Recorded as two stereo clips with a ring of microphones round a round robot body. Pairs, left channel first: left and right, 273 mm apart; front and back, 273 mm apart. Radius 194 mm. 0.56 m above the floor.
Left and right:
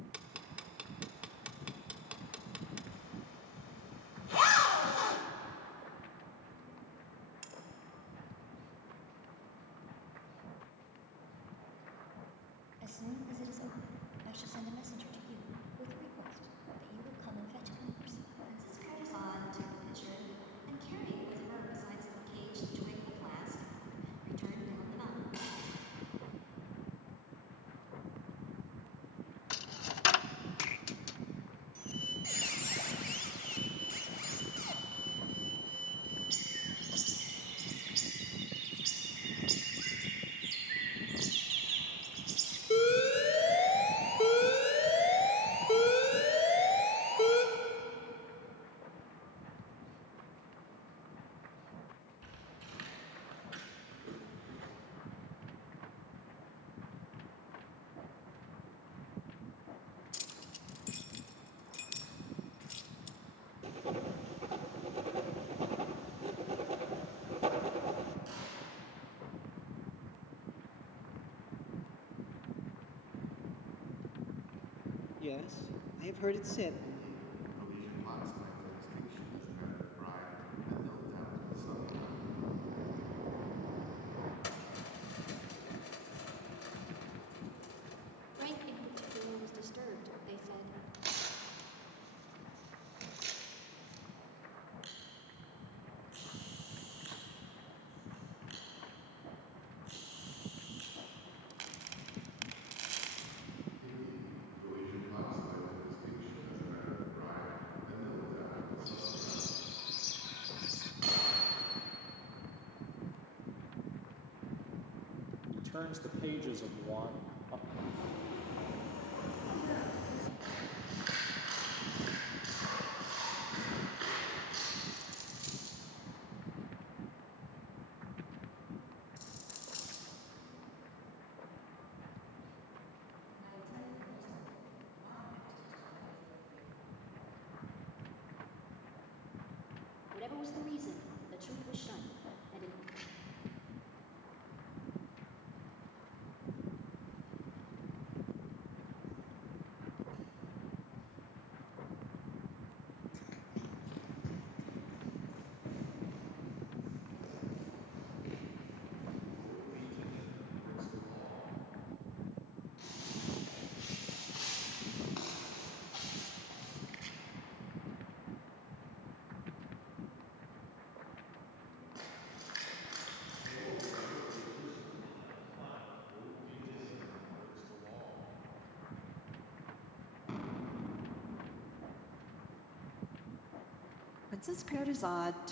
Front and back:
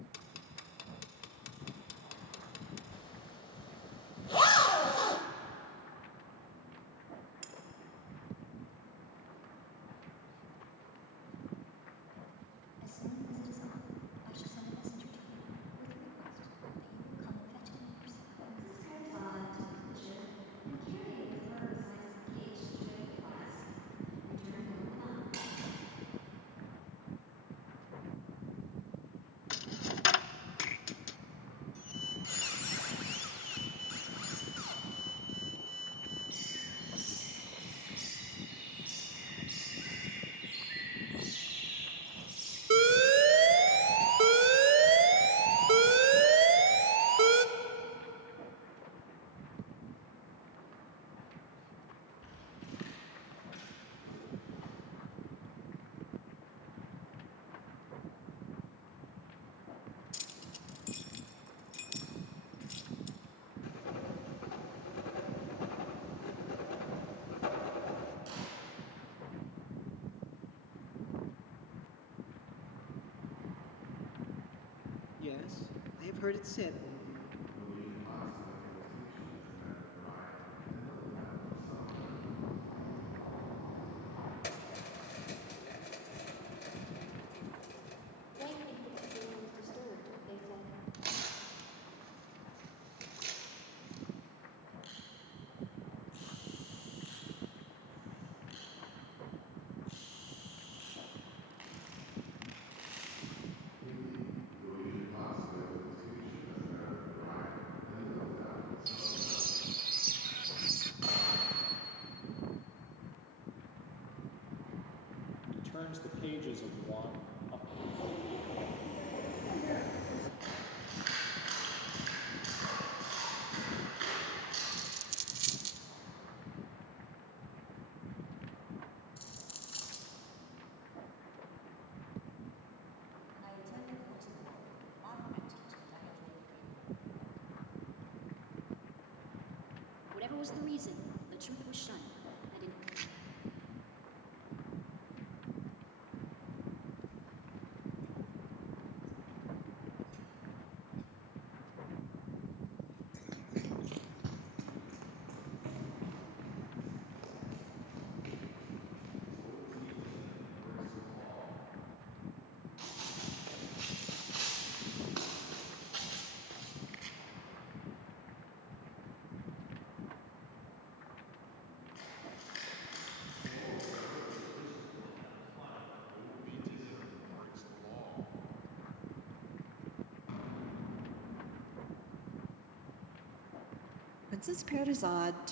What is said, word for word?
As soon as it is open, I shall send a messenger to you with a request that you will come and fetch it for yourself. Missus Carrington took the pitcher and carried it with her besides the cage which made the flask, returned down the mountain. Yes, I have heard it said. Louis imparts my devastation with a better bride than they'll have with a subtle remedy. Frank immediately was disturbed, they said. Indeed, Louis imparts my devastation with a better bride than they'll have with a subtle remedy. He turns the pages of Juan upwards. And I attended the festival, not wanting to violate your faith. Whatever was the reason, the truth was shunned, and in What teaches in the crystal ball? So we broke the crystal and applied it. What teaches in the crystal ball? Princess Parizade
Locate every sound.
0.1 s ticking: 5° right, 1.5 m
2.9 s a zipper: 75° left, 1.1 m
7.4 s cutlery clinking: 140° right, 0.9 m
12.8 s a woman speaking: 25° right, 3 m
18.5 s a woman speaking: 100° right, 5.5 m
25.3 s crumpling: 175° left, 8 m
29.5 s a dropped coin: 50° left, 0.5 m
31.8 s a squeak: 30° left, 2.5 m
36.3 s a bird: 95° right, 2.5 m
42.7 s an alarm: 155° left, 0.8 m
52.2 s footsteps: 60° right, 4 m; by 54.7 s 40° right, 3.5 m
60.1 s keys jangling: 45° left, 1.3 m
63.6 s writing: 25° right, 1.6 m
68.3 s a gunshot: 145° right, 4.5 m
75.2 s a man speaking: 25° left, 1.0 m
76.8 s a man speaking: 75° right, 4 m
81.3 s snoring: 30° right, 4 m
84.4 s keys jangling: 55° left, 2 m
88.4 s a woman speaking: 75° right, 2 m
90.9 s tearing paper: 130° right, 1.3 m
94.8 s a camera shutter: 50° right, 7 m
101.5 s a crack: 95° right, 1.4 m
103.8 s a man speaking: 110° right, 9 m
108.9 s a bird: 115° left, 0.8 m
111.0 s hammering: 125° right, 7.5 m
115.5 s a man speaking: 30° right, 1.2 m
117.7 s footsteps: 70° left, 3.5 m; by 120.3 s 50° left, 1.9 m
120.4 s a splash: 150° right, 6 m
124.7 s a dropped coin: 170° right, 0.8 m
129.2 s a dropped coin: 70° left, 3.5 m
133.3 s a woman speaking: 160° right, 4.5 m
140.1 s a woman speaking: 175° left, 1.6 m
142.8 s chopping: straight behind, 0.9 m
147.1 s a whoosh: straight behind, 3 m
153.1 s running footsteps: 70° left, 0.6 m; by 160.2 s 160° left, 10 m
159.4 s a man speaking: 80° right, 9 m
162.8 s running footsteps: 155° left, 6 m; by 166.7 s 135° left, 5.5 m
166.9 s chopping: 135° right, 1.6 m
171.9 s a splash: 15° right, 6.5 m
173.4 s a man speaking: 140° right, 5 m
176.1 s a man speaking: 165° right, 3 m
180.3 s an explosion: straight ahead, 3 m
184.3 s a woman speaking: straight behind, 0.7 m